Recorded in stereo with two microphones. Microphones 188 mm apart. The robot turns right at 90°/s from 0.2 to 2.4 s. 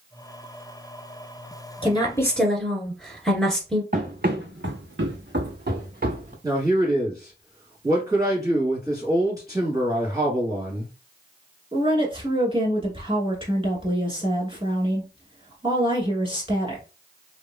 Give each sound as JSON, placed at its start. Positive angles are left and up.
{"t": 1.8, "sound": "a woman speaking", "azimuth_deg": 120, "distance_m": 1.3}
{"t": 3.9, "sound": "running footsteps", "side_deg": -50, "distance_m": 0.9}
{"t": 6.4, "sound": "a man speaking", "side_deg": -20, "distance_m": 1.7}
{"t": 11.7, "sound": "a woman speaking", "side_deg": -30, "distance_m": 1.2}